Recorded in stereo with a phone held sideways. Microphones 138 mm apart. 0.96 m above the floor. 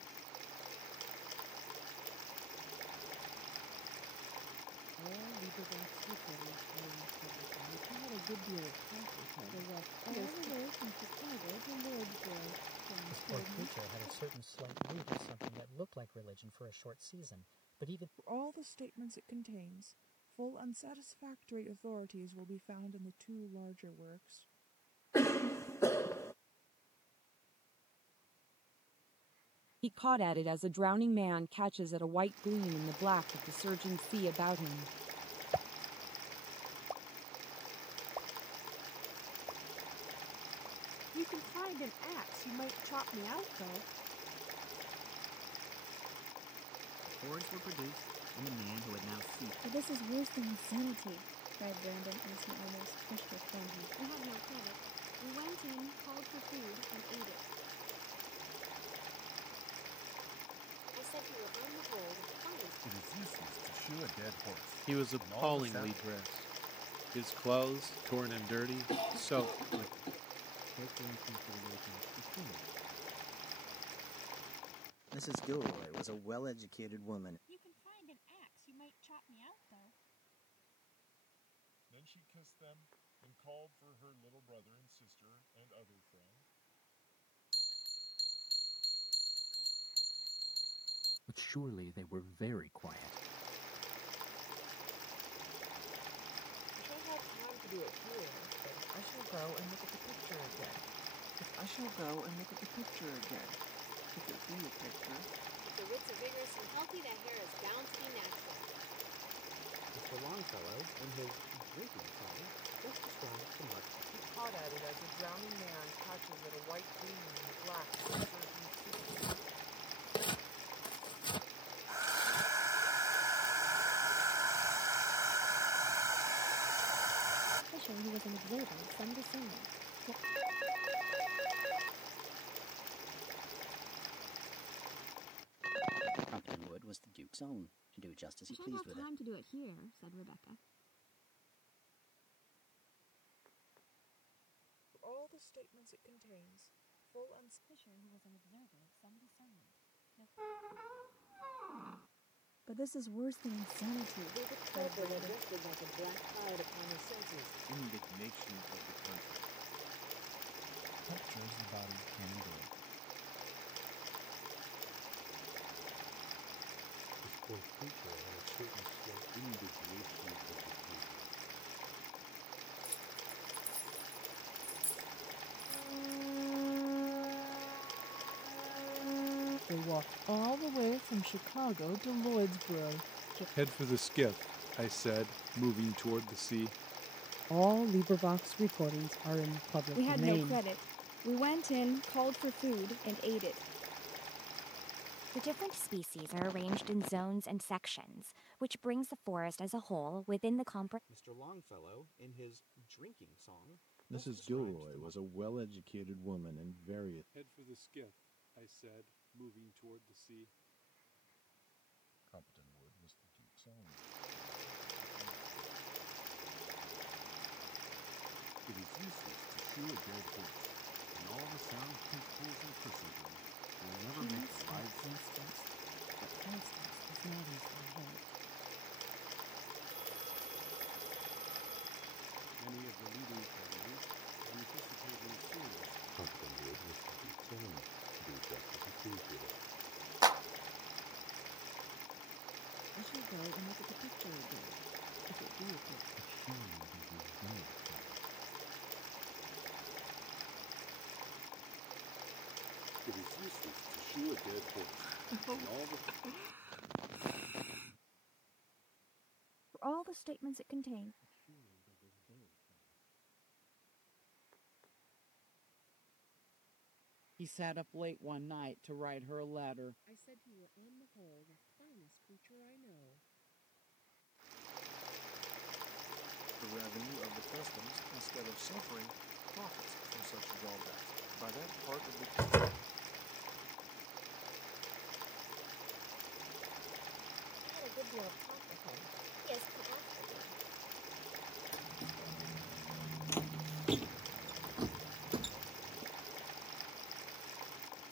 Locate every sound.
5.0 s a woman speaking: 65° left (ahead or behind)
7.9 s a woman speaking: 20° right (ahead or behind)
9.5 s a woman speaking: 55° left (ahead or behind)
13.1 s a man speaking: 35° right (ahead or behind)
18.2 s a woman speaking: 70° right (ahead or behind)
25.1 s a cough: 20° left (ahead or behind)
29.8 s a woman speaking: 40° right (ahead or behind)
35.5 s a pop: 30° right (ahead or behind)
41.1 s a woman speaking: 20° left (ahead or behind)
47.1 s a man speaking: 15° right (ahead or behind)
49.6 s a woman speaking: 65° right (ahead or behind)
54.0 s a woman speaking: 35° right (ahead or behind)
61.0 s a woman speaking: 55° right (ahead or behind)
62.8 s a man speaking: 15° left (ahead or behind)
64.9 s a man speaking: centre (ahead or behind)
68.9 s a cough: 45° left (ahead or behind)
70.8 s a man speaking: 45° left (ahead or behind)
75.1 s a man speaking: 25° left (ahead or behind)
77.5 s a woman speaking: 60° left (ahead or behind)
81.9 s a man speaking: 50° right (ahead or behind)
87.5 s a bell: 40° right (ahead or behind)
91.3 s a man speaking: 30° left (ahead or behind)
96.8 s a woman speaking: 55° left (ahead or behind)
98.9 s a woman speaking: 15° left (ahead or behind)
101.6 s a woman speaking: 5° right (ahead or behind)
105.7 s a woman speaking: 60° right (ahead or behind)
109.9 s a man speaking: 45° right (ahead or behind)
114.1 s a woman speaking: 5° left (ahead or behind)
117.9 s tearing paper: 35° left (ahead or behind)
121.9 s a hair dryer: 25° right (ahead or behind)
127.7 s a woman speaking: 40° right (ahead or behind)
130.2 s a phone ringing: 5° right (ahead or behind)
136.3 s a man speaking: centre (ahead or behind)
138.5 s a woman speaking: 35° left (ahead or behind)
144.9 s a woman speaking: 80° left
147.7 s a woman speaking: 55° left (ahead or behind)
150.4 s a squeak: 10° right (ahead or behind)
152.7 s a woman speaking: 25° left (ahead or behind)
154.3 s a woman speaking: 70° right (ahead or behind)
157.7 s a man speaking: 15° left (ahead or behind)
161.1 s a man speaking: 75° right (ahead or behind)
167.2 s a man speaking: 55° right (ahead or behind)
169.3 s a man speaking: 65° left (ahead or behind)
172.8 s keys jangling: 45° left (ahead or behind)
175.7 s a violin: 25° left (ahead or behind)
179.7 s a woman speaking: 40° left (ahead or behind)
183.6 s a man speaking: centre (ahead or behind)
187.5 s a woman speaking: 10° right (ahead or behind)
189.9 s a woman speaking: 50° left (ahead or behind)
195.3 s a woman speaking: centre (ahead or behind)
201.1 s a man speaking: 55° left (ahead or behind)
204.1 s a man speaking: 45° right (ahead or behind)
207.3 s a man speaking: 75° right (ahead or behind)
212.3 s a man speaking: 35° left (ahead or behind)
218.7 s a man speaking: 25° right (ahead or behind)
224.1 s a woman speaking: 45° left (ahead or behind)
229.8 s a phone ringing: 55° right (ahead or behind)
232.6 s a man speaking: 60° left (ahead or behind)
236.1 s a man speaking: 30° left (ahead or behind)
240.2 s a clap: 30° right (ahead or behind)
242.9 s a woman speaking: 50° left (ahead or behind)
246.2 s a man speaking: 50° right (ahead or behind)
253.1 s a man speaking: 50° right (ahead or behind)
255.0 s laughter: 15° right (ahead or behind)
259.7 s a woman speaking: 10° left (ahead or behind)
261.2 s a man speaking: 40° left (ahead or behind)
267.4 s a woman speaking: 65° right (ahead or behind)
270.1 s a woman speaking: 80° left
276.6 s a man speaking: 5° left (ahead or behind)
282.4 s a door slam: 20° left (ahead or behind)
287.6 s a woman speaking: 60° right (ahead or behind)
291.7 s footsteps: 65° left (ahead or behind); by 296.1 s 45° right (ahead or behind)